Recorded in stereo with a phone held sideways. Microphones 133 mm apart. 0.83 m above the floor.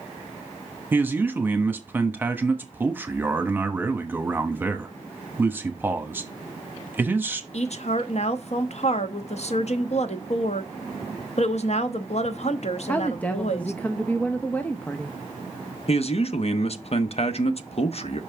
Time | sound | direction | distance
0.9 | a man speaking | 15° right (ahead or behind) | 1.0 m
7.5 | a woman speaking | 55° left (ahead or behind) | 0.8 m
12.9 | a woman speaking | 10° left (ahead or behind) | 0.6 m
15.9 | a man speaking | 50° left (ahead or behind) | 0.7 m